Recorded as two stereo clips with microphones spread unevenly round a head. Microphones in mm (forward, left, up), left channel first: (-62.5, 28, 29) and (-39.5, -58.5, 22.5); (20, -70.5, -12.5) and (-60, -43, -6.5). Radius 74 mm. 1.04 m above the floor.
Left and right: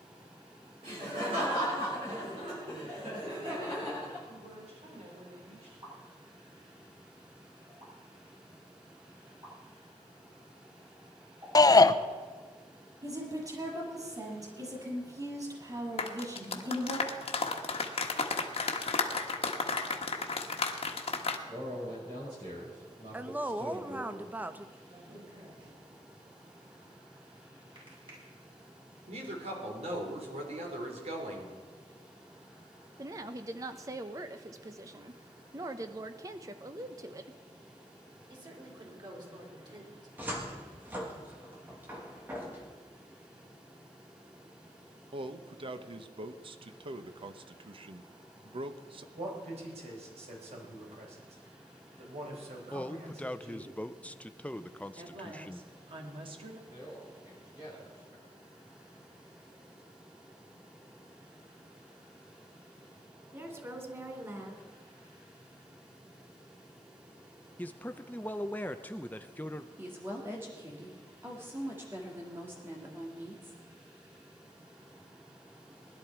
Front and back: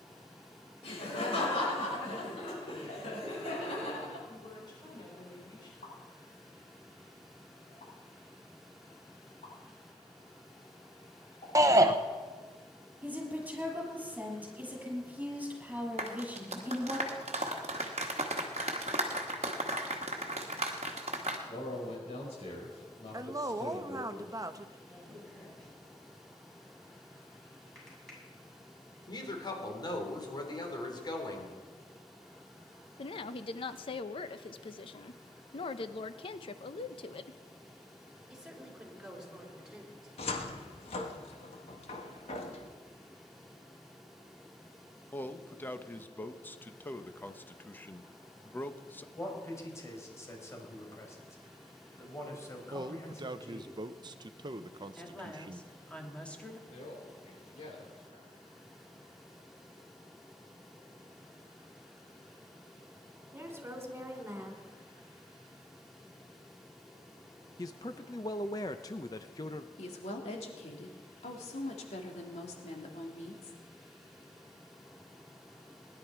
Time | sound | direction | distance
0.8 | laughter | 30° right | 5.5 m
4.3 | a woman speaking | 55° right | 4.5 m
5.8 | a pop | 10° right | 6.5 m
11.6 | a shout | 115° left | 0.7 m
13.0 | a woman speaking | 125° right | 7 m
16.0 | a clap | 115° left | 1.3 m
21.5 | a man speaking | 20° right | 5.5 m
23.1 | a woman speaking | 145° right | 1.0 m
24.9 | a crack | 105° right | 8 m
29.1 | a woman speaking | 60° right | 3.5 m
33.0 | a woman speaking | 20° right | 0.7 m
38.3 | a woman speaking | 115° right | 5 m
40.2 | a cupboard door | straight ahead | 1.4 m
45.1 | a man speaking | 85° right | 1.1 m
49.1 | a man speaking | 80° right | 4 m
52.7 | a man speaking | straight behind | 0.6 m
55.0 | a woman speaking | 95° right | 2 m
56.7 | a man speaking | straight ahead | 3.5 m
63.3 | a woman speaking | 135° right | 4 m
67.6 | a man speaking | 30° left | 0.6 m
69.8 | a woman speaking | straight ahead | 2.0 m